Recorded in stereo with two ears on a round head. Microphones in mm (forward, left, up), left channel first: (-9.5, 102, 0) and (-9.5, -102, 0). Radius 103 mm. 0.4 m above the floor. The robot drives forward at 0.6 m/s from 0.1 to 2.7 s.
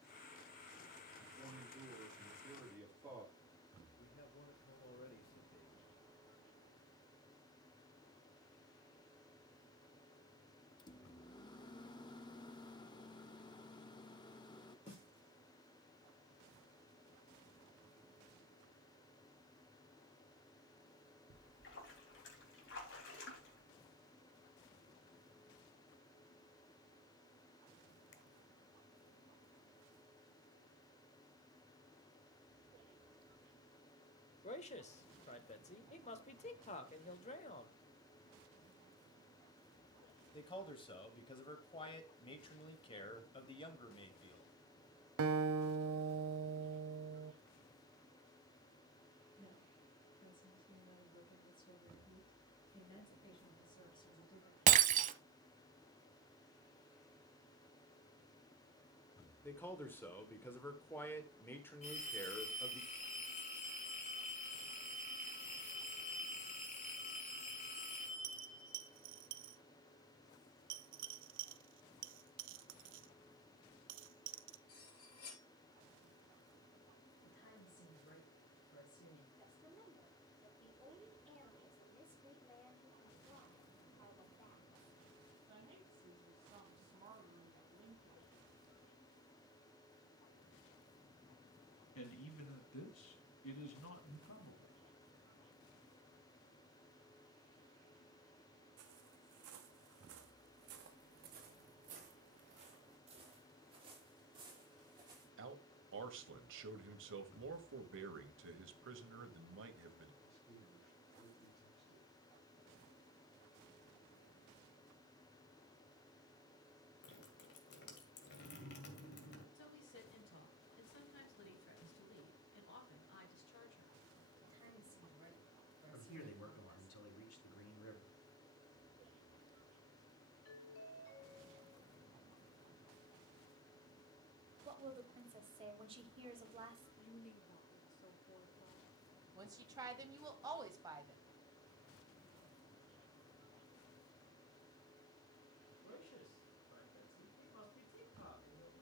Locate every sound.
1.2 s a man speaking: 10° right (ahead or behind), 6 m
4.0 s a man speaking: 40° left (ahead or behind), 1.1 m
10.8 s a microwave: 20° left (ahead or behind), 0.6 m
14.9 s a snare drum: 25° left (ahead or behind), 8 m
21.3 s a splash: 60° left (ahead or behind), 3.5 m
28.1 s a finger snap: 55° left (ahead or behind), 1.2 m
34.4 s a man speaking: 30° left (ahead or behind), 1.1 m
40.3 s a man speaking: 25° left (ahead or behind), 1.8 m
45.2 s a guitar: 75° right (ahead or behind), 1.0 m
49.4 s a woman speaking: 25° left (ahead or behind), 5.5 m
54.7 s breaking glass: 35° right (ahead or behind), 0.9 m
59.4 s a man speaking: 10° left (ahead or behind), 1.4 m
61.8 s a phone ringing: 35° left (ahead or behind), 4 m
68.2 s a dropped coin: 60° right (ahead or behind), 0.7 m
74.7 s cutlery clinking: 70° left (ahead or behind), 4.5 m
77.2 s a woman speaking: 55° left (ahead or behind), 3.5 m
79.4 s a woman speaking: 5° left (ahead or behind), 7.5 m
85.5 s a woman speaking: 30° right (ahead or behind), 2.5 m
92.0 s a man speaking: 70° left (ahead or behind), 3.5 m
98.8 s footsteps: 75° right (ahead or behind), 1.8 m; by 105.3 s 20° right (ahead or behind), 5 m
105.4 s a man speaking: 60° right (ahead or behind), 1.8 m
110.2 s a man speaking: 5° left (ahead or behind), 5.5 m
117.0 s dripping: 50° left (ahead or behind), 2.5 m
119.5 s a woman speaking: 55° left (ahead or behind), 3 m
124.4 s a woman speaking: 15° right (ahead or behind), 8.5 m
125.9 s a man speaking: 75° left (ahead or behind), 4.5 m
130.4 s a doorbell: 65° left (ahead or behind), 4 m
134.7 s a woman speaking: 25° right (ahead or behind), 1.9 m
137.0 s a woman speaking: 35° left (ahead or behind), 1.1 m
139.3 s a woman speaking: 15° right (ahead or behind), 1.8 m
145.8 s a man speaking: 65° left (ahead or behind), 4 m